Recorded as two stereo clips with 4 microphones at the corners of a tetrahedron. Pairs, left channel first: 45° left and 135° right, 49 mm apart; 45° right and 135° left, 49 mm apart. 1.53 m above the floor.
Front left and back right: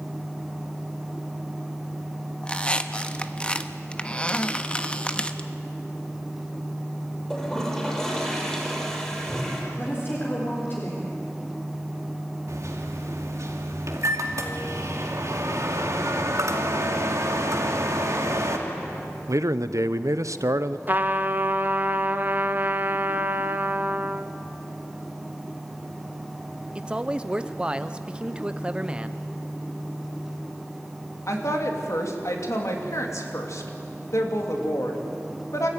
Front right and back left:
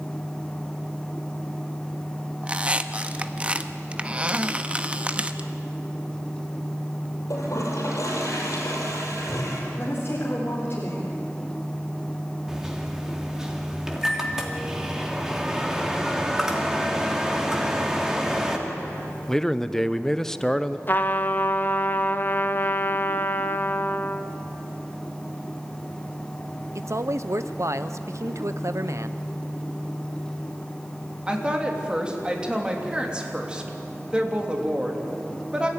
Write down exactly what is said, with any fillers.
Later in the day, we made a start on the... It's always worthwhile speaking to a clever man. I thought at first I'd tell my parents first. They're both aboard. But I'm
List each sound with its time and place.
2.4 s a squeak: 90° left, 0.9 m
7.3 s a toilet flushing: 35° right, 6 m
9.8 s a woman speaking: 5° right, 4 m
12.5 s a microwave: 145° right, 2.5 m
19.3 s a man speaking: 130° right, 0.8 m
20.9 s a trumpet: 90° right, 0.9 m
26.8 s a man speaking: 155° left, 0.9 m
31.3 s a woman speaking: 60° left, 3 m